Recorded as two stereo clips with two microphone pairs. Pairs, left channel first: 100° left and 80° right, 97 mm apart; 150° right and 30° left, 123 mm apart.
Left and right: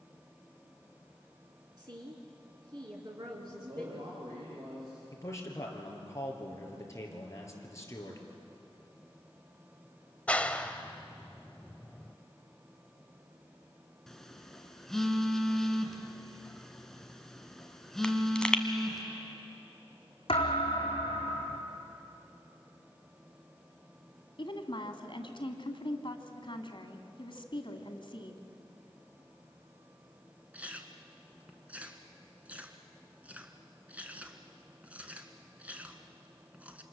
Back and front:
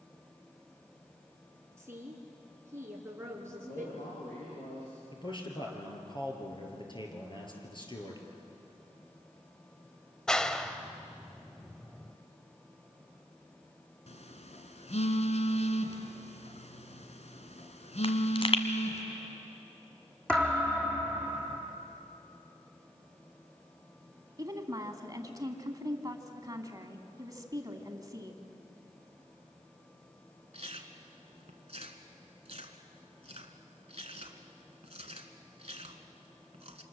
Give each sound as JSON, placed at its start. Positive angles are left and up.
{"t": 1.8, "sound": "a woman speaking", "azimuth_deg": -40, "distance_m": 3.0}
{"t": 3.5, "sound": "a man speaking", "azimuth_deg": -120, "distance_m": 9.5}
{"t": 5.1, "sound": "a man speaking", "azimuth_deg": 160, "distance_m": 4.5}
{"t": 10.3, "sound": "a clap", "azimuth_deg": 140, "distance_m": 1.0}
{"t": 14.1, "sound": "a phone buzzing", "azimuth_deg": -175, "distance_m": 1.6}
{"t": 18.0, "sound": "a pop", "azimuth_deg": 180, "distance_m": 1.7}
{"t": 20.3, "sound": "a thud", "azimuth_deg": 130, "distance_m": 4.5}
{"t": 24.4, "sound": "a woman speaking", "azimuth_deg": 85, "distance_m": 2.0}
{"t": 30.5, "sound": "chewing", "azimuth_deg": -5, "distance_m": 1.8}